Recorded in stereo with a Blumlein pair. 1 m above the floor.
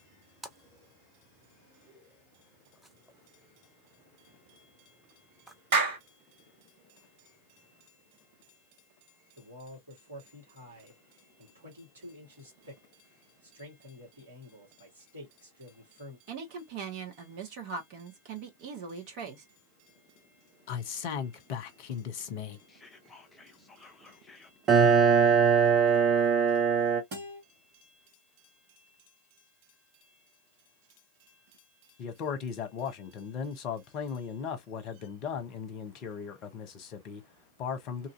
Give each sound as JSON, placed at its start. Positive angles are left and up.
{"t": 0.4, "sound": "a splash", "azimuth_deg": -5, "distance_m": 0.6}
{"t": 5.7, "sound": "a clap", "azimuth_deg": -55, "distance_m": 2.0}
{"t": 9.4, "sound": "a man speaking", "azimuth_deg": -70, "distance_m": 1.8}
{"t": 16.3, "sound": "a woman speaking", "azimuth_deg": -45, "distance_m": 1.3}
{"t": 20.7, "sound": "a man speaking", "azimuth_deg": 45, "distance_m": 0.8}
{"t": 22.7, "sound": "whispering", "azimuth_deg": 10, "distance_m": 0.5}
{"t": 24.7, "sound": "a piano", "azimuth_deg": -25, "distance_m": 0.7}
{"t": 27.1, "sound": "a guitar", "azimuth_deg": -50, "distance_m": 1.9}
{"t": 32.0, "sound": "a man speaking", "azimuth_deg": 40, "distance_m": 0.9}